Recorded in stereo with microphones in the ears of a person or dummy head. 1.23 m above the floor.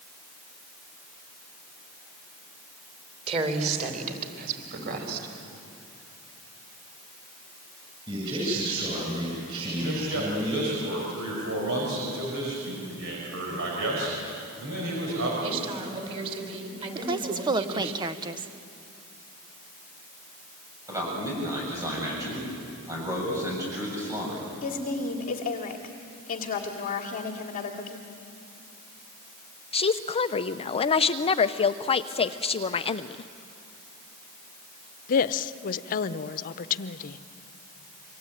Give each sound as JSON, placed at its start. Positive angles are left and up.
{"t": 3.3, "sound": "a woman speaking", "side_deg": -30, "distance_m": 3.5}
{"t": 8.1, "sound": "a man speaking", "side_deg": -25, "distance_m": 6.5}
{"t": 9.8, "sound": "a man speaking", "side_deg": -70, "distance_m": 5.5}
{"t": 15.4, "sound": "a woman speaking", "side_deg": -30, "distance_m": 5.0}
{"t": 16.9, "sound": "a woman speaking", "side_deg": -25, "distance_m": 1.0}
{"t": 20.9, "sound": "a man speaking", "side_deg": -15, "distance_m": 7.0}
{"t": 24.6, "sound": "a woman speaking", "side_deg": 40, "distance_m": 2.5}
{"t": 29.7, "sound": "a woman speaking", "side_deg": 30, "distance_m": 0.8}
{"t": 35.1, "sound": "a woman speaking", "side_deg": 50, "distance_m": 0.8}